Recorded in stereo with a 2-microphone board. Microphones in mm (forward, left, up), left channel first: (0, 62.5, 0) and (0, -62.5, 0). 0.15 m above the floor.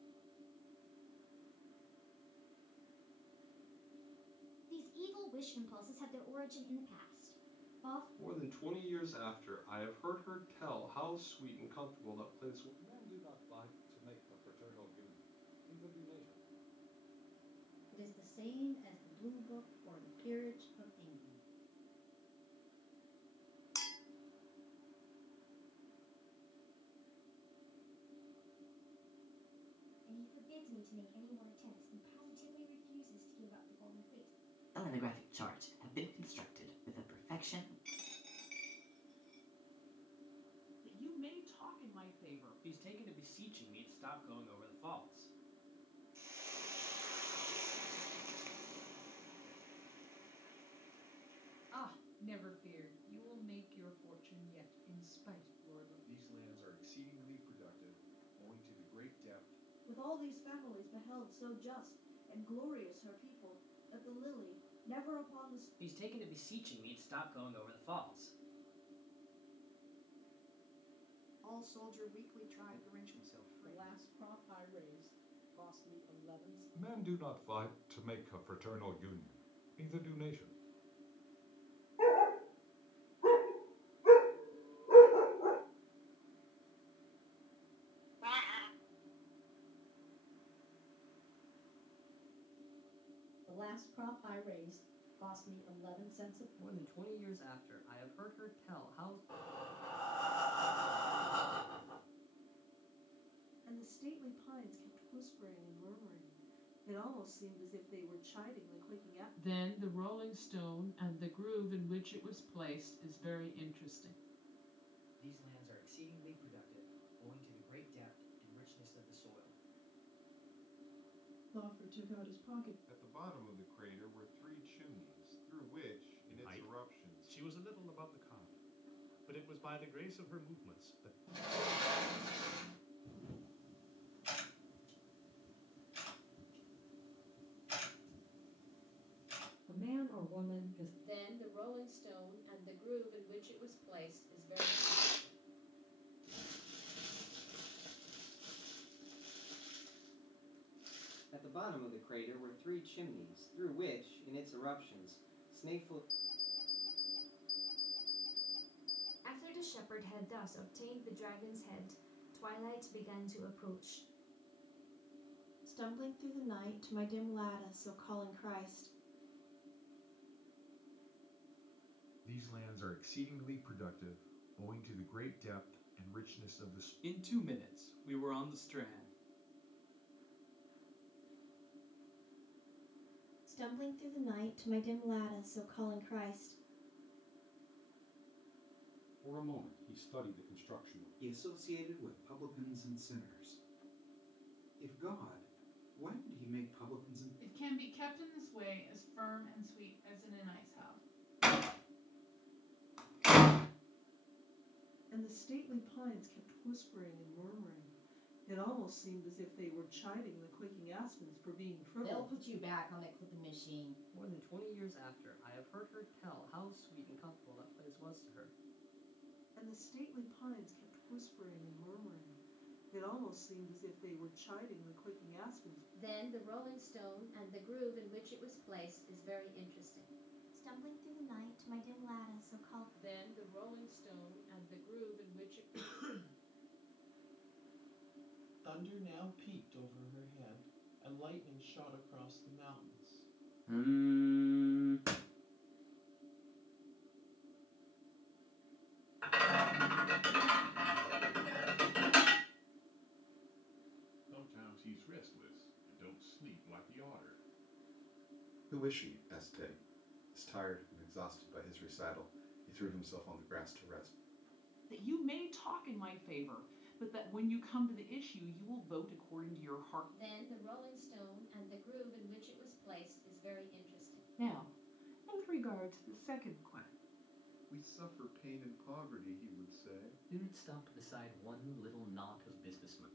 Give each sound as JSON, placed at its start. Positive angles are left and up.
{"t": 4.7, "sound": "a woman speaking", "side_deg": 25, "distance_m": 1.4}
{"t": 8.2, "sound": "a man speaking", "side_deg": 10, "distance_m": 1.7}
{"t": 12.8, "sound": "a man speaking", "side_deg": -60, "distance_m": 2.5}
{"t": 17.9, "sound": "a woman speaking", "side_deg": 30, "distance_m": 2.5}
{"t": 23.8, "sound": "a clink", "side_deg": 30, "distance_m": 0.7}
{"t": 30.1, "sound": "a woman speaking", "side_deg": 40, "distance_m": 3.0}
{"t": 34.8, "sound": "a man speaking", "side_deg": 15, "distance_m": 1.0}
{"t": 37.9, "sound": "a dropped coin", "side_deg": 5, "distance_m": 1.3}
{"t": 40.8, "sound": "a woman speaking", "side_deg": -15, "distance_m": 1.6}
{"t": 42.6, "sound": "a man speaking", "side_deg": -15, "distance_m": 1.0}
{"t": 46.1, "sound": "frying", "side_deg": -20, "distance_m": 0.6}
{"t": 51.7, "sound": "a woman speaking", "side_deg": 0, "distance_m": 1.9}
{"t": 56.0, "sound": "a man speaking", "side_deg": -60, "distance_m": 2.0}
{"t": 59.9, "sound": "a woman speaking", "side_deg": 50, "distance_m": 2.5}
{"t": 65.8, "sound": "a man speaking", "side_deg": -25, "distance_m": 1.4}
{"t": 71.4, "sound": "a man speaking", "side_deg": -10, "distance_m": 1.1}
{"t": 73.6, "sound": "a woman speaking", "side_deg": -45, "distance_m": 1.4}
{"t": 76.8, "sound": "a man speaking", "side_deg": -5, "distance_m": 1.1}
{"t": 82.0, "sound": "a dog barking", "side_deg": 65, "distance_m": 1.2}
{"t": 88.2, "sound": "a cat meowing", "side_deg": -50, "distance_m": 0.6}
{"t": 93.5, "sound": "a woman speaking", "side_deg": -55, "distance_m": 3.0}
{"t": 96.6, "sound": "a man speaking", "side_deg": 20, "distance_m": 1.1}
{"t": 99.3, "sound": "breathing", "side_deg": 25, "distance_m": 2.0}
{"t": 103.7, "sound": "a woman speaking", "side_deg": -25, "distance_m": 1.1}
{"t": 109.4, "sound": "a woman speaking", "side_deg": 5, "distance_m": 1.3}
{"t": 115.2, "sound": "a man speaking", "side_deg": -55, "distance_m": 2.5}
{"t": 121.5, "sound": "a woman speaking", "side_deg": -40, "distance_m": 2.0}
{"t": 122.9, "sound": "a man speaking", "side_deg": -5, "distance_m": 1.3}
{"t": 126.3, "sound": "a man speaking", "side_deg": 0, "distance_m": 1.0}
{"t": 131.3, "sound": "a sliding door", "side_deg": -45, "distance_m": 2.5}
{"t": 133.1, "sound": "a camera shutter", "side_deg": -55, "distance_m": 3.0}
{"t": 139.7, "sound": "a woman speaking", "side_deg": -40, "distance_m": 1.7}
{"t": 141.0, "sound": "a woman speaking", "side_deg": -55, "distance_m": 2.5}
{"t": 144.6, "sound": "tearing paper", "side_deg": 20, "distance_m": 1.0}
{"t": 146.2, "sound": "crumpling", "side_deg": -50, "distance_m": 1.3}
{"t": 151.3, "sound": "a man speaking", "side_deg": 45, "distance_m": 1.7}
{"t": 156.1, "sound": "an alarm clock", "side_deg": 25, "distance_m": 1.8}
{"t": 159.2, "sound": "a woman speaking", "side_deg": 25, "distance_m": 1.1}
{"t": 165.7, "sound": "a woman speaking", "side_deg": 40, "distance_m": 1.4}
{"t": 172.2, "sound": "a man speaking", "side_deg": 20, "distance_m": 1.2}
{"t": 177.0, "sound": "a man speaking", "side_deg": 0, "distance_m": 1.1}
{"t": 183.5, "sound": "a woman speaking", "side_deg": 65, "distance_m": 2.5}
{"t": 189.2, "sound": "a man speaking", "side_deg": 45, "distance_m": 1.7}
{"t": 191.2, "sound": "a man speaking", "side_deg": -55, "distance_m": 2.5}
{"t": 197.4, "sound": "a woman speaking", "side_deg": 30, "distance_m": 3.0}
{"t": 201.4, "sound": "a door slam", "side_deg": -5, "distance_m": 0.8}
{"t": 205.1, "sound": "a woman speaking", "side_deg": 20, "distance_m": 3.0}
{"t": 212.0, "sound": "a woman speaking", "side_deg": 40, "distance_m": 2.0}
{"t": 214.1, "sound": "a man speaking", "side_deg": 15, "distance_m": 1.2}
{"t": 219.6, "sound": "a woman speaking", "side_deg": 25, "distance_m": 1.1}
{"t": 225.9, "sound": "a woman speaking", "side_deg": -25, "distance_m": 2.0}
{"t": 230.5, "sound": "a woman speaking", "side_deg": -30, "distance_m": 1.5}
{"t": 232.9, "sound": "a woman speaking", "side_deg": 15, "distance_m": 2.5}
{"t": 235.7, "sound": "a cough", "side_deg": -5, "distance_m": 1.8}
{"t": 238.6, "sound": "a woman speaking", "side_deg": -60, "distance_m": 3.0}
{"t": 243.7, "sound": "singing", "side_deg": -10, "distance_m": 1.2}
{"t": 245.1, "sound": "a door slam", "side_deg": -25, "distance_m": 1.5}
{"t": 249.2, "sound": "a rattle", "side_deg": -10, "distance_m": 1.2}
{"t": 254.3, "sound": "a man speaking", "side_deg": -40, "distance_m": 1.7}
{"t": 258.7, "sound": "a man speaking", "side_deg": -30, "distance_m": 2.5}
{"t": 264.9, "sound": "a woman speaking", "side_deg": 5, "distance_m": 1.1}
{"t": 270.1, "sound": "a woman speaking", "side_deg": -55, "distance_m": 3.0}
{"t": 274.4, "sound": "a woman speaking", "side_deg": 15, "distance_m": 1.0}
{"t": 277.7, "sound": "a man speaking", "side_deg": -15, "distance_m": 1.2}
{"t": 280.3, "sound": "a man speaking", "side_deg": 0, "distance_m": 1.9}